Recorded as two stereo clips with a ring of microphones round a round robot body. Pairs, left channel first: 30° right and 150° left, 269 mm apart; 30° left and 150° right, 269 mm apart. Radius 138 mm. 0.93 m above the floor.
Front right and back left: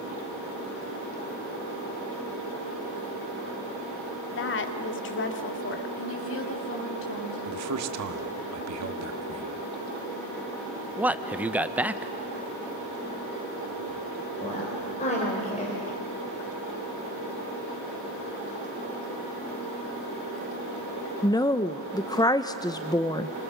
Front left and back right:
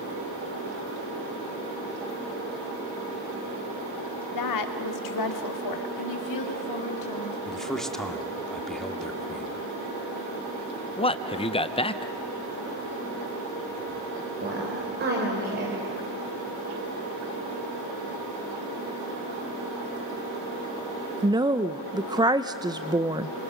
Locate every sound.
4.3 s a woman speaking: 20° left, 1.9 m
6.0 s a woman speaking: 10° left, 5.5 m
7.5 s a man speaking: 120° left, 1.7 m
11.0 s a man speaking: 70° left, 0.9 m
14.4 s a woman speaking: 95° right, 4.5 m
21.2 s a woman speaking: 90° right, 0.7 m